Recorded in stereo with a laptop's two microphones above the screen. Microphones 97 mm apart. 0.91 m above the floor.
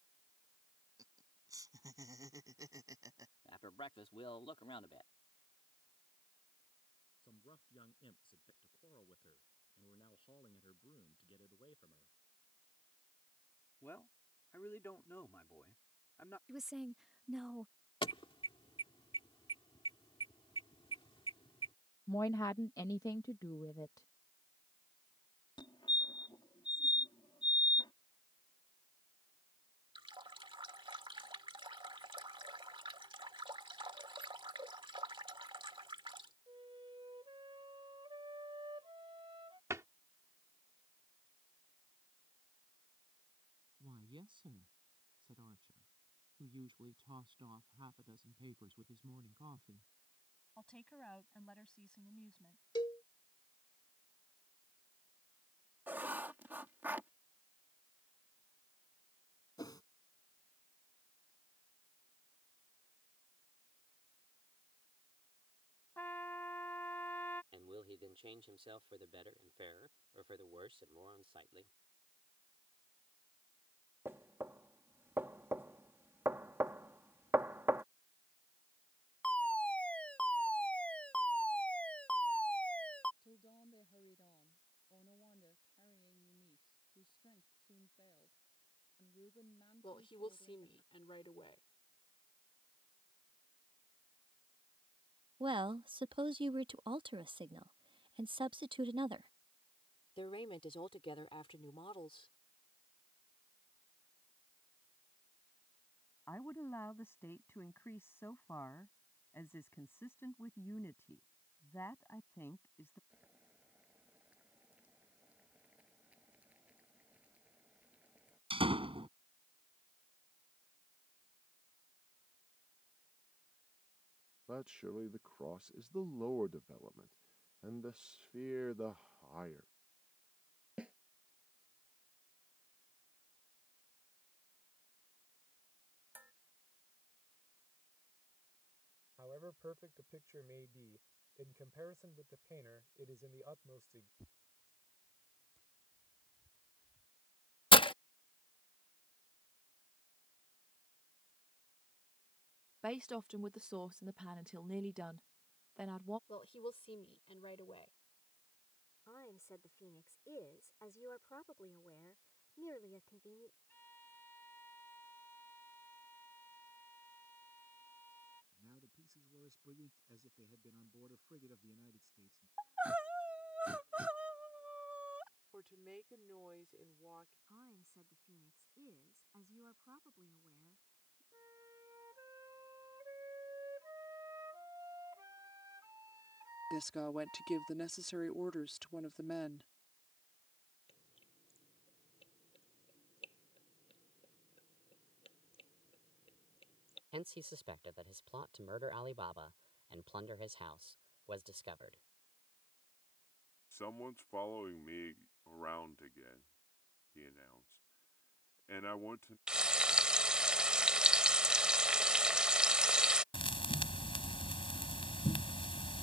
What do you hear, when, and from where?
1.0 s laughter: 40° right (ahead or behind); by 3.3 s 35° right (ahead or behind)
3.5 s a man speaking: 65° left (ahead or behind)
7.2 s a man speaking: 65° left (ahead or behind)
13.8 s a man speaking: 25° left (ahead or behind)
16.5 s a woman speaking: 5° right (ahead or behind)
18.0 s an alarm: 65° left (ahead or behind)
22.1 s a woman speaking: 35° left (ahead or behind)
25.6 s a fire alarm: 60° left (ahead or behind)
29.9 s a running tap: 60° right (ahead or behind)
36.5 s a flute: 65° right (ahead or behind)
39.7 s a cupboard door: 35° right (ahead or behind)
43.8 s a woman speaking: 60° right (ahead or behind)
50.6 s a woman speaking: 10° left (ahead or behind)
52.8 s a cowbell: 55° left (ahead or behind)
55.9 s writing: 20° right (ahead or behind)
59.6 s a whoosh: 45° left (ahead or behind)
66.0 s a trumpet: 20° left (ahead or behind)
67.5 s a man speaking: 70° right (ahead or behind)
74.0 s knocking: 25° right (ahead or behind)
79.2 s a fire alarm: 10° left (ahead or behind)
83.2 s a woman speaking: 50° left (ahead or behind)
89.8 s a woman speaking: 70° left (ahead or behind)
95.4 s a woman speaking: 60° right (ahead or behind)
100.2 s a woman speaking: 70° left (ahead or behind)
106.3 s a woman speaking: 25° left (ahead or behind)
113.1 s boiling: 15° right (ahead or behind)
118.5 s a door slam: 65° right (ahead or behind)
124.5 s a man speaking: 10° right (ahead or behind)
130.8 s a snare drum: 10° right (ahead or behind)
136.2 s dishes clattering: 20° right (ahead or behind)
139.2 s a man speaking: 35° right (ahead or behind)
144.2 s tearing paper: centre (ahead or behind)
147.7 s breaking glass: 65° left (ahead or behind)
152.8 s a woman speaking: 10° right (ahead or behind)
156.3 s a woman speaking: 80° left
159.1 s a woman speaking: 30° left (ahead or behind)
163.7 s a violin: 25° left (ahead or behind)
168.5 s a man speaking: 35° right (ahead or behind)
172.6 s crying: 15° right (ahead or behind)
175.5 s a woman speaking: 5° right (ahead or behind)
177.5 s a woman speaking: 30° right (ahead or behind)
181.3 s a flute: 35° right (ahead or behind)
186.7 s a woman speaking: 5° left (ahead or behind)
190.9 s dripping: 75° left (ahead or behind)
197.1 s a man speaking: 80° right
203.7 s a man speaking: 25° left (ahead or behind)
209.5 s frying: 10° right (ahead or behind)
213.3 s a thud: 70° left (ahead or behind)